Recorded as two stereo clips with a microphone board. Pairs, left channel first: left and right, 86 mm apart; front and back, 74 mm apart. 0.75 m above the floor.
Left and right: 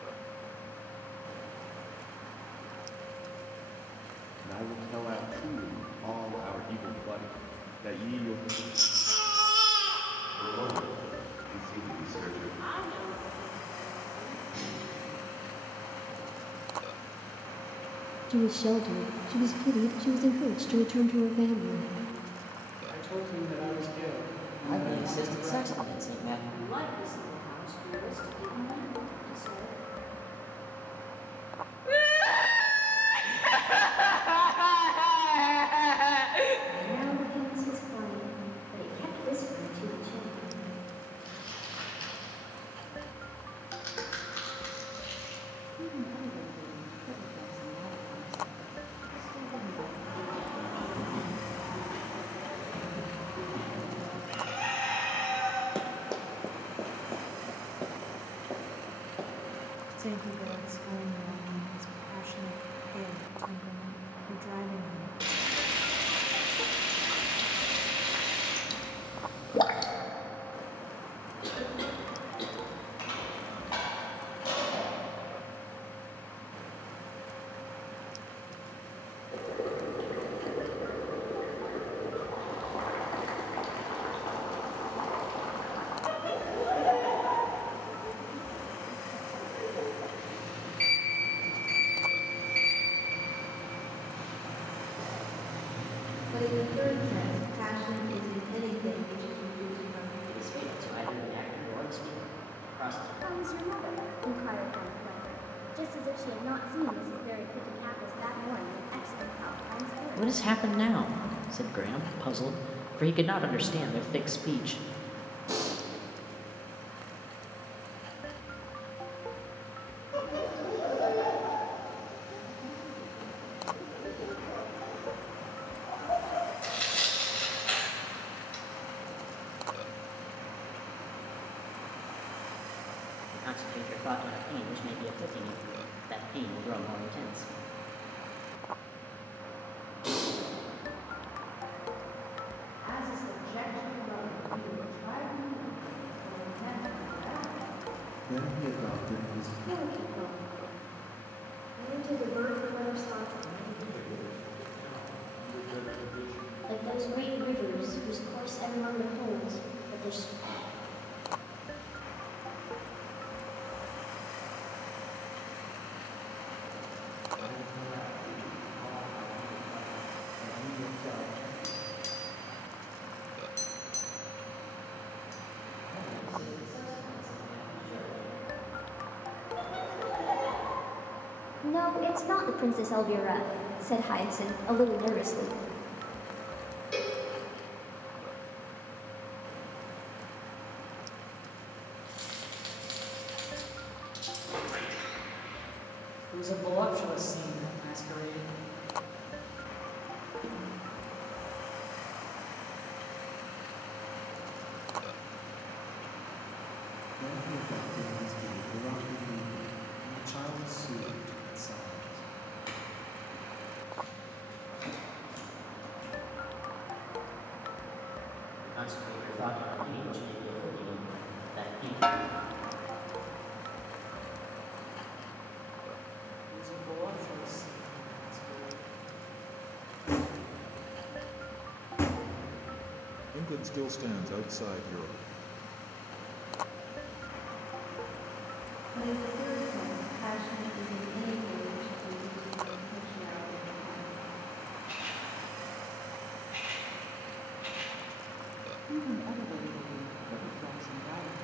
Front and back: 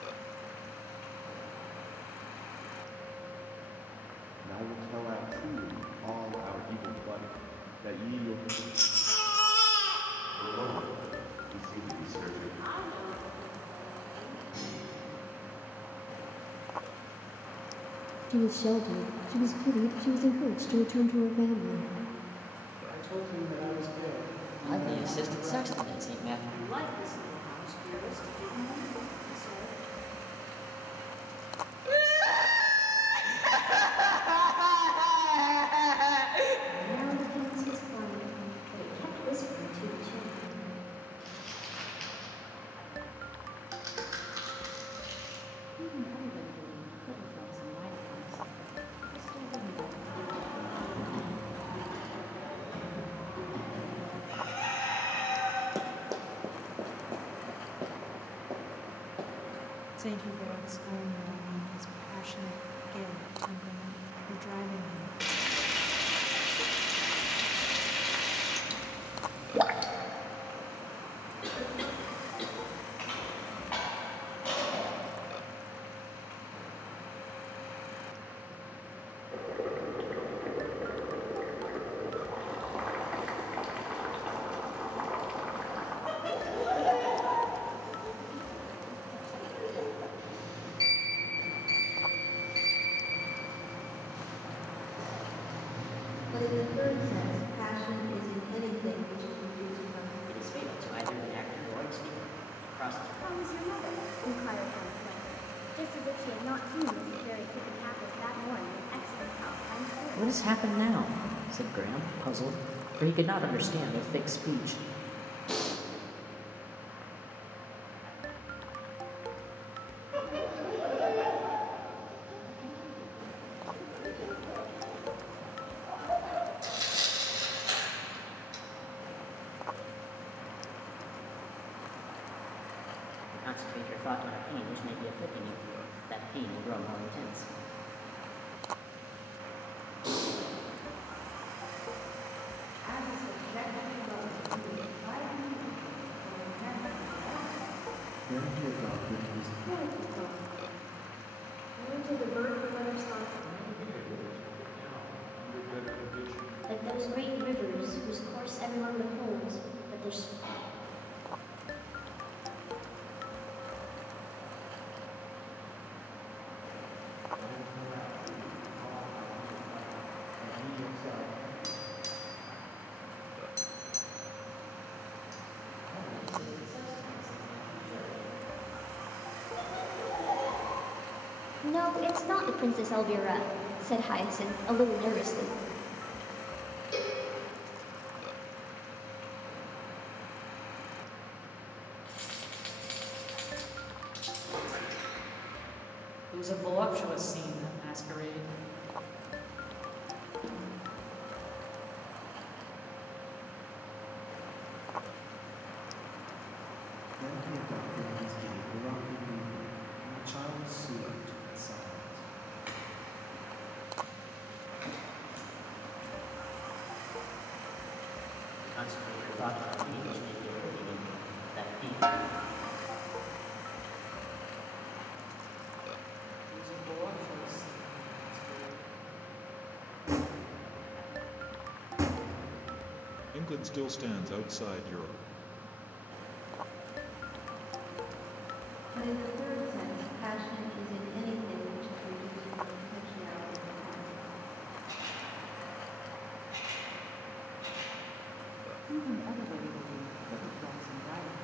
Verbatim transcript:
And I will tell out truly all our evil plight, that ye your the Lord, you seem to be searching. I know. She was sheltered, she was pitied, she was encouraged to return to her family. I told him that I was ill. I'm the assistant sexton at Saint Matthew. I like this little house. Realistically, home, sir. Now the fence was quiet, but it kept whispering to the chain. Even other things could have done some bad things. She still didn't like it. Saint Hubert's own longing, his passionate, gay temperament, were driving him. But in the third sense, passion isn't anything which is reduced from it is fatal to either the actor or the speaker. Process. How is your mother? Inquired Aunt Gwen, just as if she had not seen Missus Barry picking apples that morning in excellent South Times Square. What has happened now? Said Graham, puzzled, for he could not understand their thick speech. Concentrate your thought on a pain which may be afflicting you. That pain will grow more intense. As a subjective lover, he will try to be for the never last. Then he adopted his guilty thought. Going to divert her mother's thoughts from like those great rivers whose course everyone withholds, but their No, it's not the Princess Elvira, said Hyacinth, a little nervously. It was a voluptuous scene, that masquerade. Then he adopted his gay prerogative, and the child was soothed and silent. Concentrate your thought on a pain which may be afflicting you. That pain. It was a voluptuous scene, that masquerade. England still stands outside Europe. But in the third sense, passion isn't anything which is reduced from potentiality of life. Even other ways could reflect some violence.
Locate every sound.
4.4 s a man speaking: 175° right, 0.8 m
8.5 s a baby crying: 55° right, 0.9 m
10.4 s a man speaking: 140° right, 2.5 m
12.6 s a woman speaking: 175° right, 1.7 m
14.5 s a clunk: 15° left, 3 m
18.3 s a woman speaking: 15° right, 0.5 m
22.9 s a man speaking: straight behind, 2.5 m
24.6 s a man speaking: 90° left, 1.0 m
26.5 s a woman speaking: 95° left, 2 m
31.9 s crying: 155° left, 0.5 m
36.7 s a woman speaking: 25° left, 2.5 m
41.2 s crumpling: 85° left, 3 m
43.7 s a crack: 145° left, 1.6 m
45.8 s a woman speaking: 95° right, 0.9 m
50.0 s singing: 30° left, 5 m
54.3 s a bird: 20° left, 3.5 m
55.8 s running footsteps: 170° left, 1.2 m
60.0 s a woman speaking: 80° right, 0.6 m
65.2 s frying: 90° right, 1.5 m
68.7 s a pop: 110° left, 0.6 m
71.4 s a cough: 75° left, 2.5 m
73.0 s crushing: 70° left, 4.5 m
79.3 s boiling: 110° left, 1.4 m
86.1 s laughter: 75° left, 1.0 m
90.2 s a sliding door: 165° left, 3.5 m
96.3 s a woman speaking: 35° right, 3 m
100.3 s a man speaking: 70° right, 2.0 m
103.2 s a woman speaking: 50° right, 1.0 m
110.2 s a man speaking: 165° left, 0.7 m
115.5 s breathing: 70° right, 1.0 m
120.1 s laughter: 110° left, 0.7 m
126.6 s tearing paper: 165° left, 1.5 m
133.3 s a man speaking: 30° right, 0.9 m
140.0 s breathing: 175° right, 1.7 m
142.8 s a woman speaking: 115° left, 4.5 m
148.3 s a man speaking: 125° left, 0.9 m
149.7 s a woman speaking: 65° right, 2.5 m
153.4 s a man speaking: 100° left, 2.5 m
156.7 s a woman speaking: 110° left, 1.8 m
160.4 s whispering: 45° right, 1.1 m
167.3 s a man speaking: 155° left, 3 m
171.6 s tapping: 145° left, 1.2 m
175.8 s a man speaking: 95° left, 3 m
179.6 s laughter: 15° left, 1.4 m
181.6 s a woman speaking: 70° left, 0.8 m
186.9 s a cowbell: 10° left, 2.5 m
192.1 s keys jangling: 65° right, 1.4 m
194.4 s a squeak: 165° right, 2.5 m
196.3 s a man speaking: 85° left, 1.4 m
200.4 s a snare drum: 105° right, 1.0 m
207.2 s a man speaking: 130° left, 1.1 m
212.7 s a clink: 115° left, 3 m
218.6 s a man speaking: 65° right, 2 m
222.0 s a snare drum: 165° left, 0.7 m
226.5 s a man speaking: 120° right, 1.4 m
230.1 s knocking: 145° left, 0.5 m
233.3 s a man speaking: 95° right, 0.5 m
238.9 s a woman speaking: 110° left, 1.7 m
244.9 s a camera shutter: 155° right, 3 m
248.9 s a woman speaking: 120° right, 0.9 m